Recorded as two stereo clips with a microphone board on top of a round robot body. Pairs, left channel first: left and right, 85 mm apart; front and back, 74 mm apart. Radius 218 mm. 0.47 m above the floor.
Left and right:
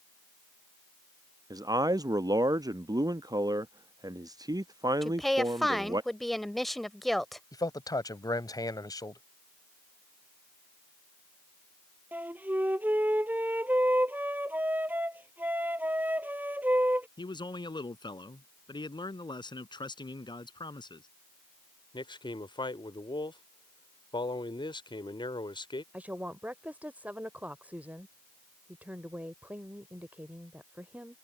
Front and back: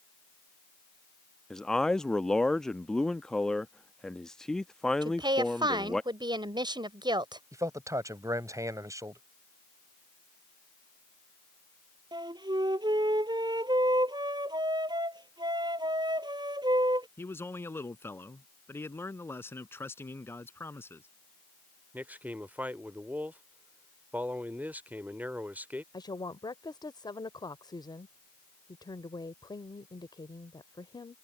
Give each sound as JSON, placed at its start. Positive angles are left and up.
{"t": 1.5, "sound": "a man speaking", "azimuth_deg": -80}
{"t": 5.0, "sound": "a woman speaking", "azimuth_deg": 180}
{"t": 7.5, "sound": "a man speaking", "azimuth_deg": 135}
{"t": 12.1, "sound": "a flute", "azimuth_deg": -160}
{"t": 17.2, "sound": "a man speaking", "azimuth_deg": 60}
{"t": 21.9, "sound": "a man speaking", "azimuth_deg": 115}
{"t": 25.9, "sound": "a woman speaking", "azimuth_deg": -15}